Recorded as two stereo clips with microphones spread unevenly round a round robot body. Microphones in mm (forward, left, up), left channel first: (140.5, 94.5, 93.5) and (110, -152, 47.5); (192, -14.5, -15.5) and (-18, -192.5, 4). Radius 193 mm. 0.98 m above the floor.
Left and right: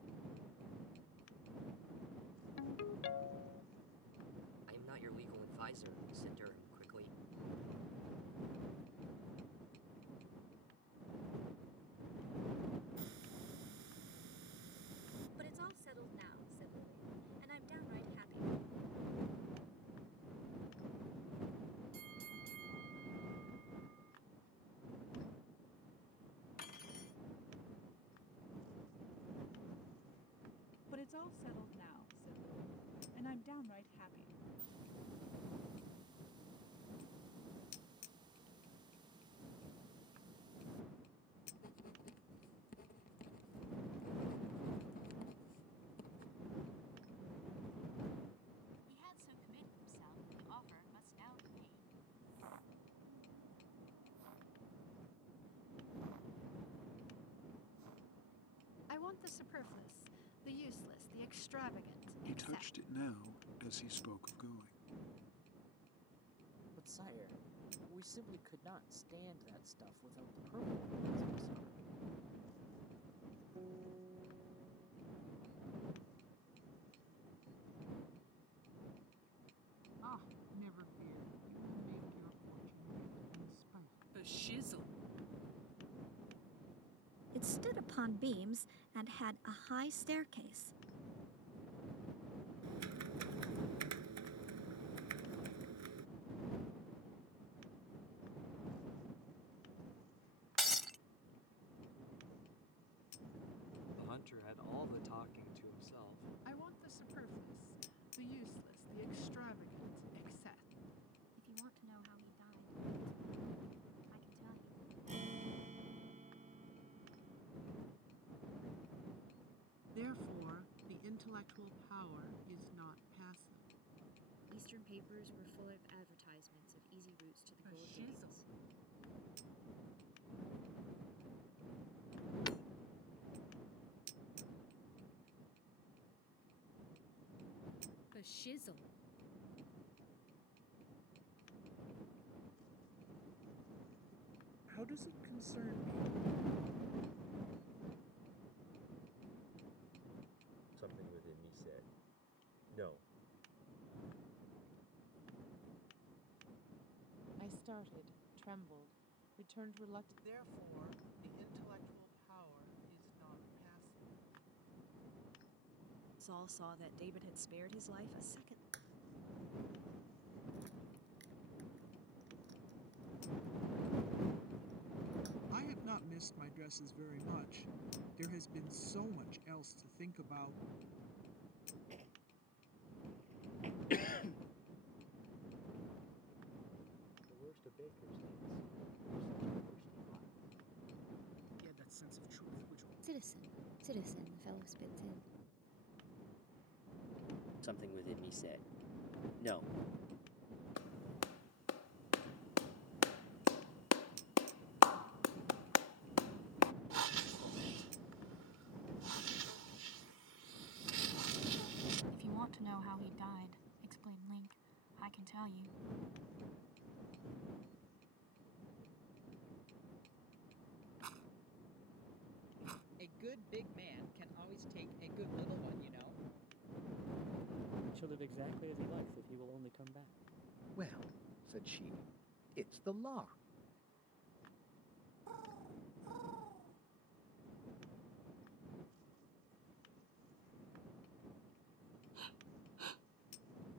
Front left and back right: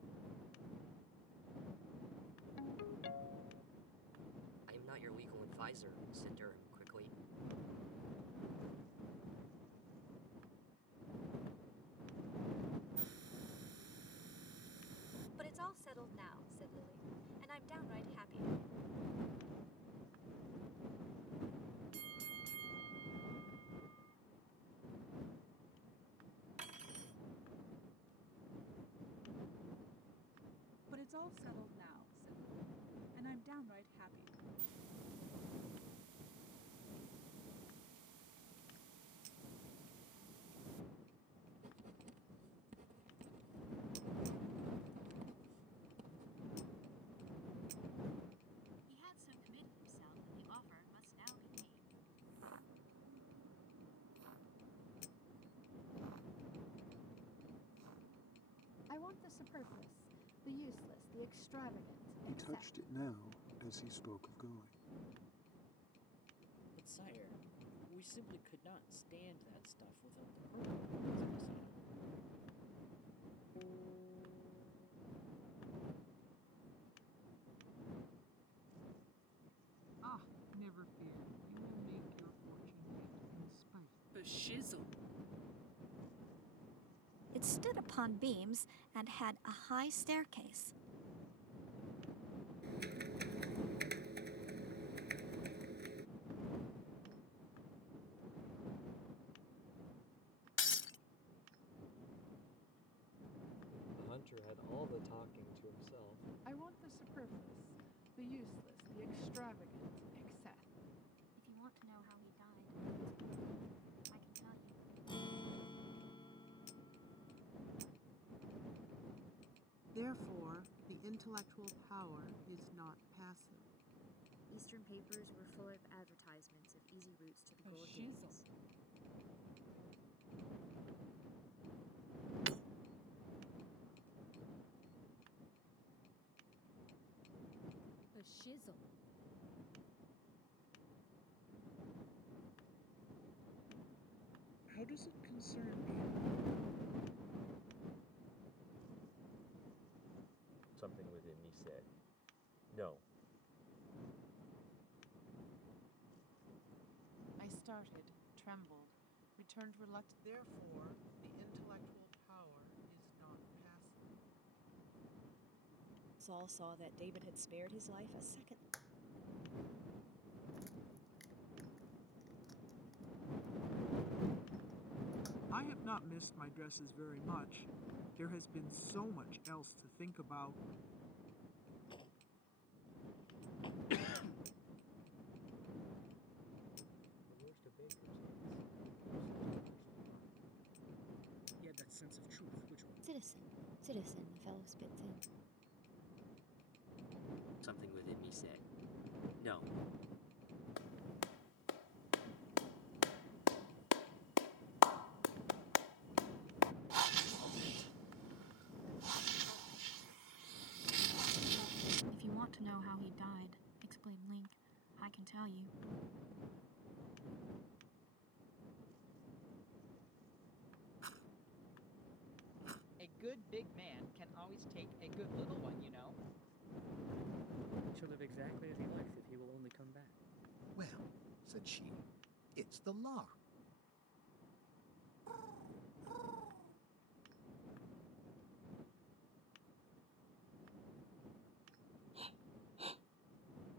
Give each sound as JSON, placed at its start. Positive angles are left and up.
{"t": 2.6, "sound": "a ringtone", "azimuth_deg": 65}
{"t": 4.7, "sound": "a man speaking", "azimuth_deg": -130}
{"t": 13.0, "sound": "a hiss", "azimuth_deg": -110}
{"t": 15.4, "sound": "a woman speaking", "azimuth_deg": -50}
{"t": 21.9, "sound": "a bell", "azimuth_deg": -130}
{"t": 26.6, "sound": "cutlery clinking", "azimuth_deg": 150}
{"t": 30.9, "sound": "a woman speaking", "azimuth_deg": 155}
{"t": 34.6, "sound": "a hiss", "azimuth_deg": -165}
{"t": 41.5, "sound": "writing", "azimuth_deg": 150}
{"t": 48.9, "sound": "a woman speaking", "azimuth_deg": -100}
{"t": 52.2, "sound": "footsteps", "azimuth_deg": -110}
{"t": 58.9, "sound": "a woman speaking", "azimuth_deg": 115}
{"t": 62.3, "sound": "a man speaking", "azimuth_deg": 120}
{"t": 66.8, "sound": "a man speaking", "azimuth_deg": -25}
{"t": 73.5, "sound": "a guitar", "azimuth_deg": -25}
{"t": 80.0, "sound": "a woman speaking", "azimuth_deg": -120}
{"t": 84.1, "sound": "a woman speaking", "azimuth_deg": -95}
{"t": 87.3, "sound": "a woman speaking", "azimuth_deg": -145}
{"t": 92.6, "sound": "typing on a keyboard", "azimuth_deg": -85}
{"t": 100.6, "sound": "breaking glass", "azimuth_deg": -5}
{"t": 104.0, "sound": "a man speaking", "azimuth_deg": 115}
{"t": 106.5, "sound": "a woman speaking", "azimuth_deg": 125}
{"t": 111.4, "sound": "a woman speaking", "azimuth_deg": -125}
{"t": 115.1, "sound": "a guitar", "azimuth_deg": -35}
{"t": 120.0, "sound": "a woman speaking", "azimuth_deg": -60}
{"t": 124.5, "sound": "a woman speaking", "azimuth_deg": -40}
{"t": 127.6, "sound": "a woman speaking", "azimuth_deg": -70}
{"t": 132.5, "sound": "breaking glass", "azimuth_deg": 160}
{"t": 138.1, "sound": "a woman speaking", "azimuth_deg": 90}
{"t": 144.7, "sound": "a man speaking", "azimuth_deg": -15}
{"t": 150.8, "sound": "a man speaking", "azimuth_deg": -55}
{"t": 157.4, "sound": "a woman speaking", "azimuth_deg": -160}
{"t": 160.2, "sound": "a woman speaking", "azimuth_deg": -120}
{"t": 166.2, "sound": "a woman speaking", "azimuth_deg": -70}
{"t": 168.7, "sound": "a crack", "azimuth_deg": -50}
{"t": 175.5, "sound": "a woman speaking", "azimuth_deg": -45}
{"t": 181.9, "sound": "a drawer", "azimuth_deg": -35}
{"t": 183.9, "sound": "a cough", "azimuth_deg": 20}
{"t": 187.3, "sound": "a man speaking", "azimuth_deg": -5}
{"t": 191.6, "sound": "a man speaking", "azimuth_deg": -95}
{"t": 193.0, "sound": "a woman speaking", "azimuth_deg": -80}
{"t": 197.6, "sound": "a man speaking", "azimuth_deg": 20}
{"t": 200.8, "sound": "a clap", "azimuth_deg": 65}
{"t": 206.9, "sound": "breathing", "azimuth_deg": -145}
{"t": 212.1, "sound": "a woman speaking", "azimuth_deg": -100}
{"t": 221.0, "sound": "a rattle", "azimuth_deg": -95}
{"t": 223.0, "sound": "a woman speaking", "azimuth_deg": -50}
{"t": 227.9, "sound": "a man speaking", "azimuth_deg": -120}
{"t": 230.8, "sound": "a man speaking", "azimuth_deg": -175}
{"t": 235.3, "sound": "a bird", "azimuth_deg": -120}
{"t": 242.1, "sound": "breathing", "azimuth_deg": -70}